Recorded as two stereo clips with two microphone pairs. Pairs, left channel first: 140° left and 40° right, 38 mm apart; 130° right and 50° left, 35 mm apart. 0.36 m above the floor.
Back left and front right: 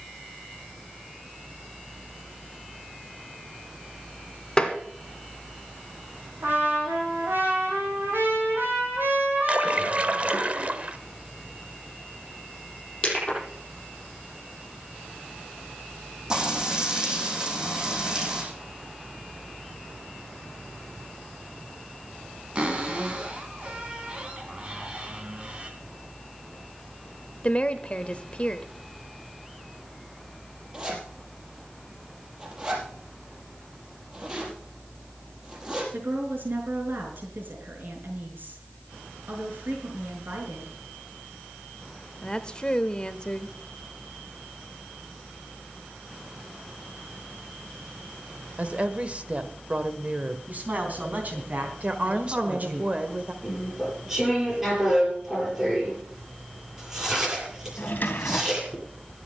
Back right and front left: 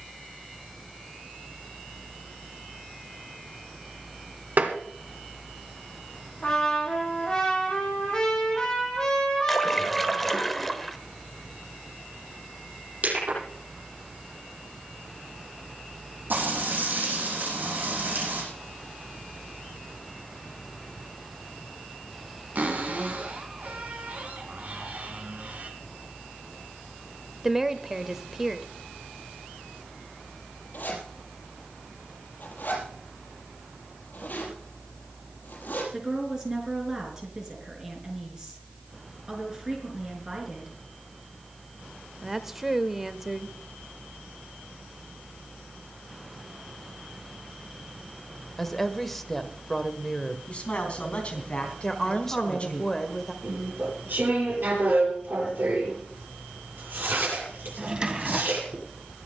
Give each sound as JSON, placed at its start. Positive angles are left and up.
{"t": 4.6, "sound": "tapping", "azimuth_deg": 70, "distance_m": 2.0}
{"t": 6.4, "sound": "a trumpet", "azimuth_deg": -65, "distance_m": 6.0}
{"t": 9.5, "sound": "a splash", "azimuth_deg": -50, "distance_m": 1.1}
{"t": 13.0, "sound": "crushing", "azimuth_deg": 75, "distance_m": 8.0}
{"t": 16.3, "sound": "frying", "azimuth_deg": 30, "distance_m": 7.0}
{"t": 22.6, "sound": "a cupboard door", "azimuth_deg": 15, "distance_m": 3.0}
{"t": 27.4, "sound": "a woman speaking", "azimuth_deg": 115, "distance_m": 1.0}
{"t": 30.7, "sound": "a zipper", "azimuth_deg": -105, "distance_m": 5.5}
{"t": 35.9, "sound": "a woman speaking", "azimuth_deg": -25, "distance_m": 5.5}
{"t": 42.2, "sound": "a woman speaking", "azimuth_deg": 115, "distance_m": 0.9}
{"t": 48.6, "sound": "a woman speaking", "azimuth_deg": -50, "distance_m": 1.3}
{"t": 50.5, "sound": "a man speaking", "azimuth_deg": -80, "distance_m": 3.5}
{"t": 51.8, "sound": "a woman speaking", "azimuth_deg": -65, "distance_m": 1.6}
{"t": 53.4, "sound": "chewing", "azimuth_deg": 35, "distance_m": 8.5}
{"t": 57.8, "sound": "a drawer", "azimuth_deg": 110, "distance_m": 1.4}